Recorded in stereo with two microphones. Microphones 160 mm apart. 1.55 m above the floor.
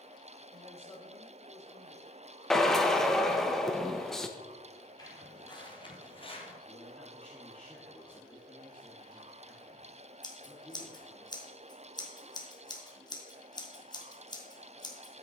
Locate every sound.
0.5 s a woman speaking: 40° left (ahead or behind), 5.5 m
2.5 s a drill: centre (ahead or behind), 1.1 m
5.0 s footsteps: 25° left (ahead or behind), 2.5 m; by 6.5 s 35° left (ahead or behind), 2 m
6.6 s a man speaking: 5° left (ahead or behind), 4 m
10.2 s scissors: 25° left (ahead or behind), 1.9 m